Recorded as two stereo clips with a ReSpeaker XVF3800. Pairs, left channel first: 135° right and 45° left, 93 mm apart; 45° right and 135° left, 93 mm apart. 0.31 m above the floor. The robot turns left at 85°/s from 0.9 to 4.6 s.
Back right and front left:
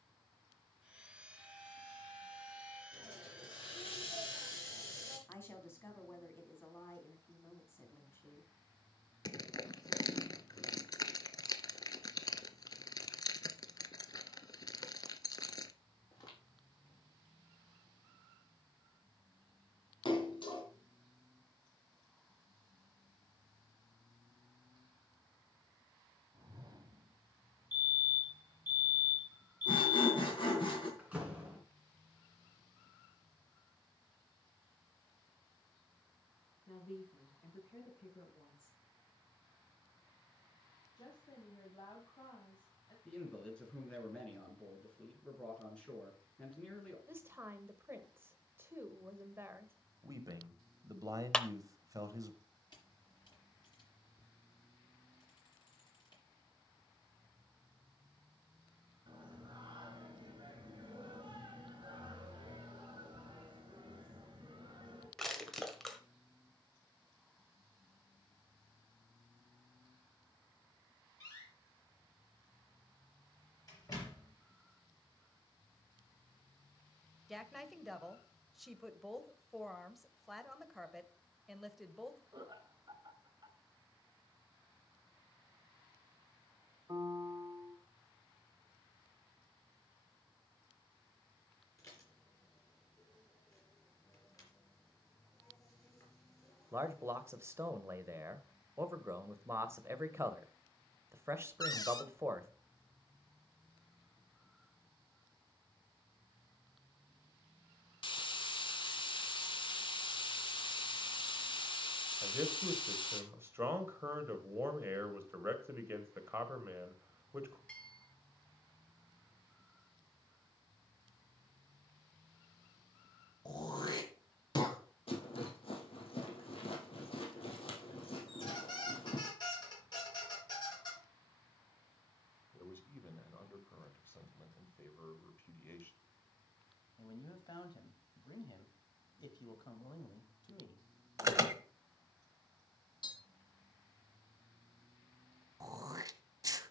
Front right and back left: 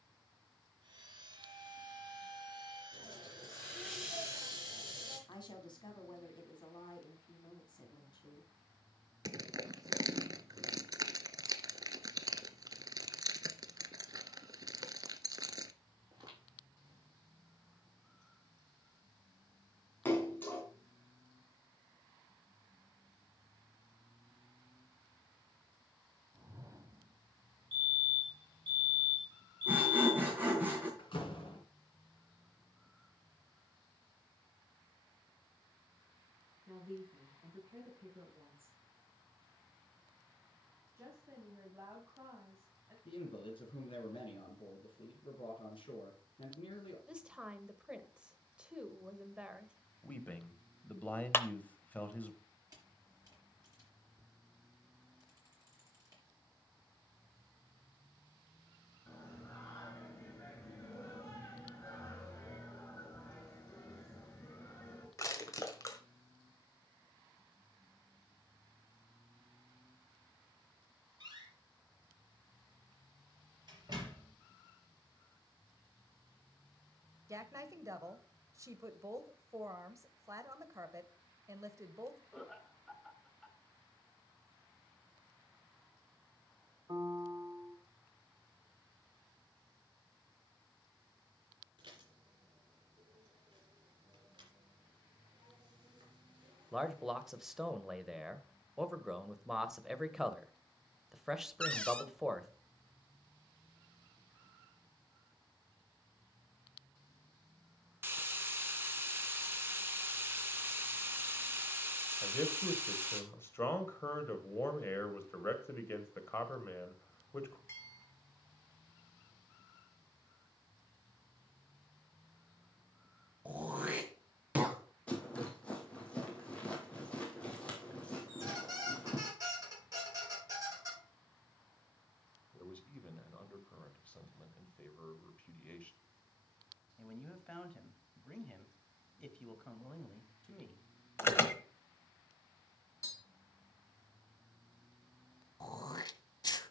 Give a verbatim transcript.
I shall discover whether it is a lie in a few moments, said Ling Chu. Now leave me, and prepare the paper at once. Just then we heard loud cries. The invalids, of whom there were many on board the fleet, were brought on shore, and nearly... This time the prince, too, was embarrassed. Weeping, the blind youth felt his... Jackknifing double, she put both forearms flat on the carpet and lifted both... Large blocks of stone lay there, overgrown with moss of every color. The fresh spring bubbled forth. As if to assist him, a strong current of warm air was directed against the copper man, which... There was even an undercurrent of sentiment in favor of repudiation. And when you have found him, bring him, if he will come willingly, to me.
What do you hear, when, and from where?
1.3 s a violin: 105° left, 6 m; by 2.8 s 25° right, 6 m
2.9 s a hiss: 45° right, 5 m; by 5.2 s 170° left, 5 m
5.3 s a woman speaking: 70° right, 2.5 m
9.2 s crushing: straight behind, 0.5 m
16.1 s footsteps: straight behind, 3.5 m
20.1 s a splash: 115° right, 2.5 m
26.3 s a whoosh: 85° left, 1.5 m
27.7 s a fire alarm: 170° left, 4 m
29.7 s sawing: 155° right, 3.5 m
31.0 s a door slam: 30° right, 3 m
36.7 s a woman speaking: 165° right, 5.5 m
41.0 s a woman speaking: 165° right, 2.0 m
43.0 s a man speaking: 55° right, 3 m
47.1 s a woman speaking: 70° left, 1.1 m
50.0 s a man speaking: 20° left, 1.1 m
51.3 s a clap: 65° right, 0.7 m
52.7 s a camera shutter: 175° right, 5.5 m
59.1 s singing: 10° left, 4 m
65.2 s crushing: 50° right, 1.6 m
71.2 s a door slam: 175° left, 5.5 m
77.3 s a woman speaking: 130° left, 1.0 m
82.3 s laughter: 40° left, 2 m
86.9 s a piano: 90° left, 1.2 m
91.8 s dishes clattering: 170° left, 4 m
96.7 s a man speaking: 55° left, 0.9 m
101.6 s a cupboard door: 120° right, 0.7 m
108.0 s frying: 160° right, 1.3 m
112.2 s a man speaking: straight ahead, 1.4 m
117.7 s a bell: 65° right, 1.5 m
123.5 s throat clearing: 155° right, 2 m
125.1 s a rattle: 120° right, 2.5 m
128.3 s a squeak: 175° right, 4.5 m
132.5 s a man speaking: 100° right, 1.2 m
137.0 s a man speaking: 120° right, 1.5 m
141.2 s an alarm: 10° left, 1.2 m
143.0 s tapping: 100° right, 3 m
145.6 s throat clearing: 5° right, 0.5 m